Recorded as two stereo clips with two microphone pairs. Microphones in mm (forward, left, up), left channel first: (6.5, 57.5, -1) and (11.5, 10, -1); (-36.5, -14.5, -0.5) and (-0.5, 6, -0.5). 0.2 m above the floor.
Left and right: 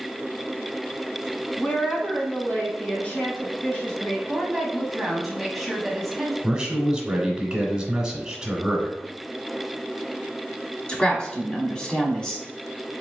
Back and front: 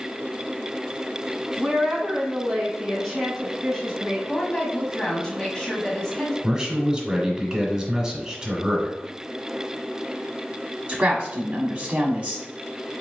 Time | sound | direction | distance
1.6 | a woman speaking | 120° left | 1.5 m
4.3 | a woman speaking | 175° right | 1.0 m
6.4 | a man speaking | 25° right | 1.6 m
10.9 | a woman speaking | 60° left | 1.2 m